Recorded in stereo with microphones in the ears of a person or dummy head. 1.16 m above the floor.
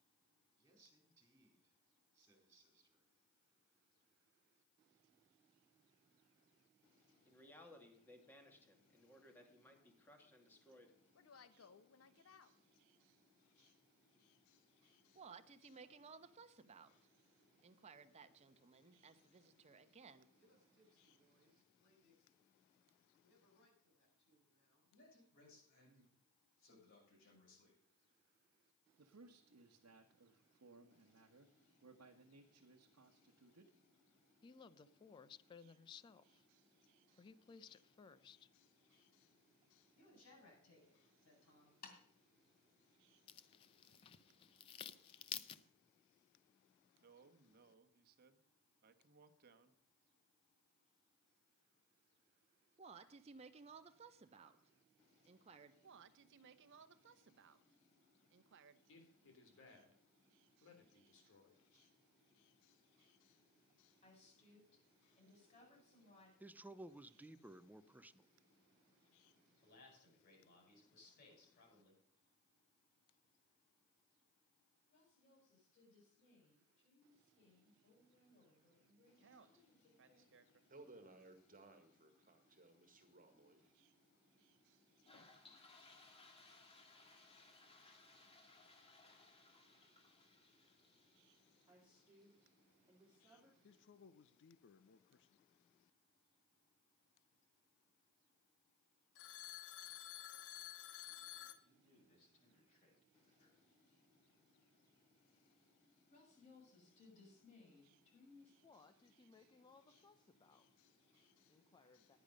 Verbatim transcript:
Yes, indeed, said his sister. In reality, they banished him in order that he might be crushed and destroyed. Where do I go when I get out? What is he making all the fuss about? Inquired that gentleman as the visitor again. Give us tipsy, boys. Play Dixie. We have a right for that tune now. Let it rest then, said the doctor generously. The first is that of form and matter, whereby the nature is constituted. He loved the forest better than herself, for he placed it first. You and Shadrach take it, said Tom. No, no, he said. I can walk down. What is he making all the fuss about? Inquired. What is he making all the fuss about? Inquired. If it is bad, let it be destroyed. I stooped and discovered some writing. His trouble was deeper and more personal. The last of the great lobbies was space, probably. Ross stood dismayed, turning the skein over and over. Count, cried the Scarecrow. Hilda and I are dying for a cocktail, Mister Romilly. I stooped and discovered his trouble was deeper and more personal. He knew this tender trait of her. Graciosa stood dismayed, turning his. What is he making all the fuss about? Inquired that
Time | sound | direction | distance
0.6 | a man speaking | 20° right (ahead or behind) | 4 m
7.2 | a man speaking | 5° left (ahead or behind) | 2.5 m
11.2 | a woman speaking | 70° left (ahead or behind) | 1.2 m
15.2 | a woman speaking | 40° right (ahead or behind) | 0.9 m
20.4 | a man speaking | 60° left (ahead or behind) | 7 m
24.9 | a man speaking | 65° left (ahead or behind) | 7.5 m
29.0 | a man speaking | 90° right | 1.1 m
34.4 | a woman speaking | 20° left (ahead or behind) | 0.7 m
40.0 | a man speaking | 90° left | 7.5 m
41.8 | tapping | 50° left (ahead or behind) | 2.5 m
43.3 | tearing paper | 30° left (ahead or behind) | 0.7 m
47.0 | a man speaking | 55° right (ahead or behind) | 1.1 m
52.8 | a woman speaking | 35° right (ahead or behind) | 0.5 m
55.8 | a woman speaking | 70° right (ahead or behind) | 0.9 m
58.9 | a man speaking | 70° left (ahead or behind) | 3.5 m
64.0 | a woman speaking | 35° left (ahead or behind) | 6.5 m
66.4 | a man speaking | 15° right (ahead or behind) | 0.6 m
69.6 | a man speaking | 50° left (ahead or behind) | 9 m
74.9 | a woman speaking | 40° left (ahead or behind) | 7 m
79.2 | a man speaking | 60° right (ahead or behind) | 1.5 m
80.7 | a man speaking | 40° right (ahead or behind) | 1.8 m
85.0 | a toilet flushing | 30° left (ahead or behind) | 2.0 m
91.7 | a woman speaking | 5° right (ahead or behind) | 3 m
93.6 | a man speaking | 55° left (ahead or behind) | 0.7 m
99.2 | a phone ringing | 75° left (ahead or behind) | 1.1 m
101.6 | a man speaking | 40° left (ahead or behind) | 6 m
106.1 | a woman speaking | 35° left (ahead or behind) | 6 m
108.6 | a woman speaking | 25° left (ahead or behind) | 0.7 m